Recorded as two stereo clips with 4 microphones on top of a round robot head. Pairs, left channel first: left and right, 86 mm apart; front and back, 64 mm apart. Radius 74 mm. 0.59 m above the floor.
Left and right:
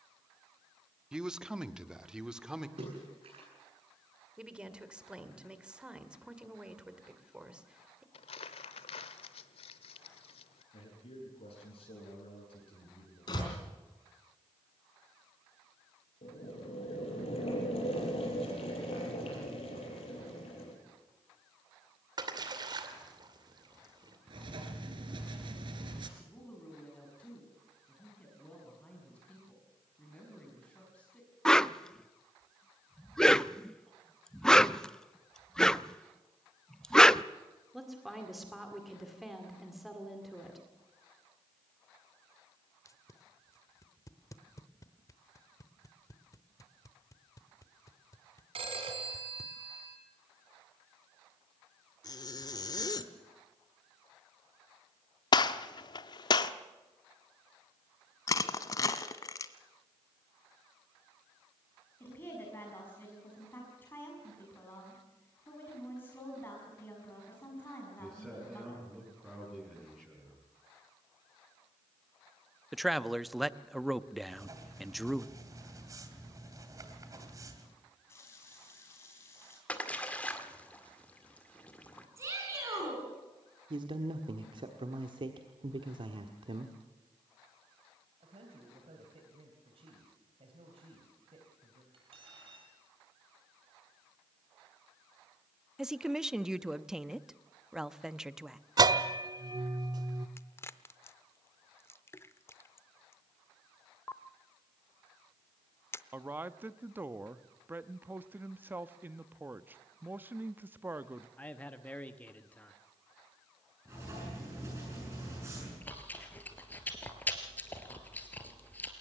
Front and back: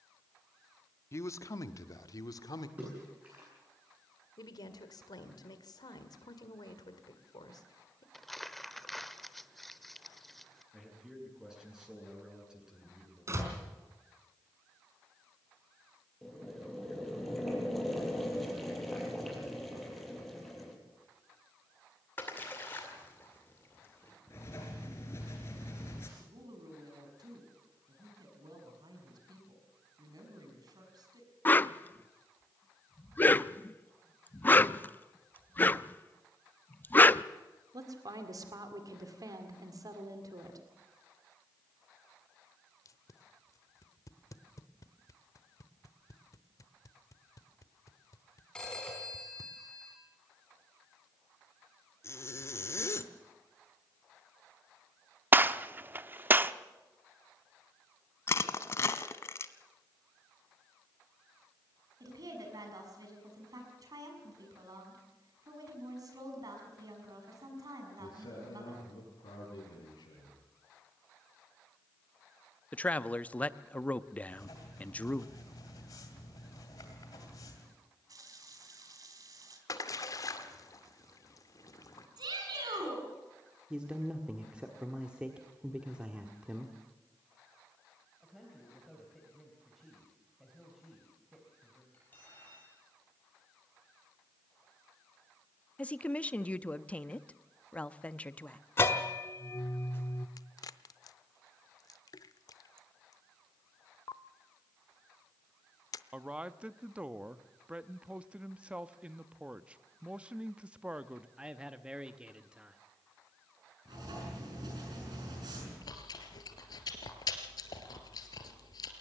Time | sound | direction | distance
1.1 | a man speaking | 15° right | 0.9 m
2.8 | a splash | 105° right | 8.5 m
4.4 | a woman speaking | 15° right | 1.9 m
8.1 | crumpling | 90° left | 0.8 m
10.7 | a man speaking | 100° left | 9 m
13.3 | a door slam | 140° left | 4.5 m
16.2 | boiling | 90° left | 5 m
22.2 | a splash | 60° right | 2.5 m
24.3 | writing | 60° right | 2.5 m
26.2 | a woman speaking | 165° left | 5 m
31.4 | a whoosh | 15° left | 0.5 m
37.7 | a woman speaking | straight behind | 2 m
42.9 | tape being pulled | 35° left | 1.0 m
48.5 | a phone ringing | 80° right | 3 m
52.0 | a zipper | 50° left | 1.0 m
55.3 | a gunshot | 125° left | 0.7 m
58.3 | crushing | 45° left | 0.7 m
62.0 | a woman speaking | 160° left | 6 m
68.0 | a man speaking | 10° right | 6.5 m
72.7 | a man speaking | 5° right | 0.6 m
74.3 | writing | 40° right | 2.5 m
78.1 | a running tap | 155° left | 3.5 m
79.7 | a splash | 15° left | 2 m
82.2 | a shout | 155° right | 6.5 m
83.7 | a man speaking | 105° right | 1.3 m
88.2 | a man speaking | 90° right | 3 m
91.9 | cutlery clinking | 65° right | 9 m
95.8 | a woman speaking | 20° right | 0.6 m
98.8 | a bell | 55° right | 1.0 m
100.4 | a crack | 30° left | 0.7 m
106.1 | a man speaking | 125° right | 0.7 m
111.4 | a man speaking | 130° left | 0.9 m
113.8 | writing | 155° right | 6.5 m
115.8 | chewing | 20° left | 1.9 m